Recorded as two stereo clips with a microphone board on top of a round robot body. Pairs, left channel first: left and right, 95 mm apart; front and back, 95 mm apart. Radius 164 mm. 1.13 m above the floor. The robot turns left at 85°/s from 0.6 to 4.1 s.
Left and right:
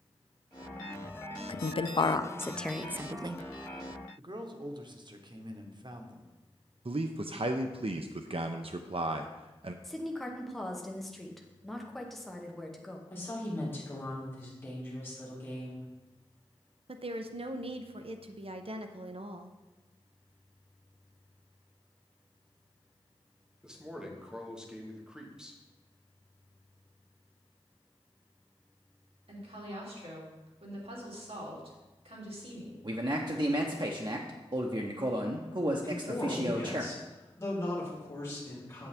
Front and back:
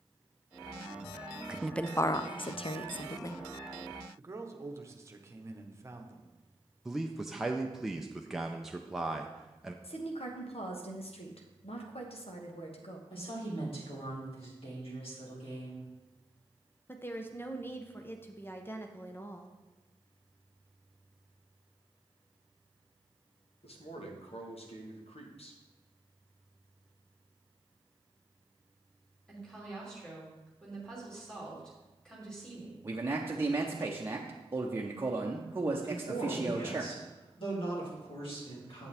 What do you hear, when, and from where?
1.5 s a woman speaking: 100° left, 0.5 m; by 3.4 s 65° right, 0.5 m
4.2 s a man speaking: 120° right, 1.1 m
6.8 s a man speaking: 95° right, 0.6 m
9.8 s a woman speaking: straight ahead, 1.4 m
13.1 s a woman speaking: 20° left, 3 m
16.9 s a woman speaking: 70° right, 0.7 m
23.6 s a man speaking: 10° right, 1.5 m
29.3 s a woman speaking: 80° right, 3 m
32.8 s a man speaking: 120° right, 0.9 m
35.8 s a man speaking: 25° left, 3.5 m